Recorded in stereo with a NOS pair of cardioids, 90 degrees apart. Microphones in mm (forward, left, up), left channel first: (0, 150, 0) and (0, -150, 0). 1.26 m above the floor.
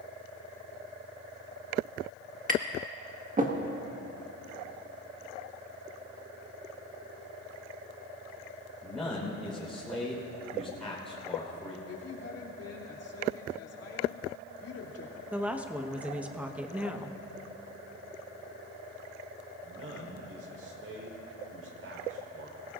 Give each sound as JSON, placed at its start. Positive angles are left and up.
{"t": 2.5, "sound": "tapping", "azimuth_deg": -25, "distance_m": 1.6}
{"t": 8.8, "sound": "a man speaking", "azimuth_deg": 0, "distance_m": 4.5}
{"t": 11.9, "sound": "a woman speaking", "azimuth_deg": 55, "distance_m": 3.0}
{"t": 15.3, "sound": "a woman speaking", "azimuth_deg": -5, "distance_m": 1.2}
{"t": 19.6, "sound": "a man speaking", "azimuth_deg": -45, "distance_m": 4.5}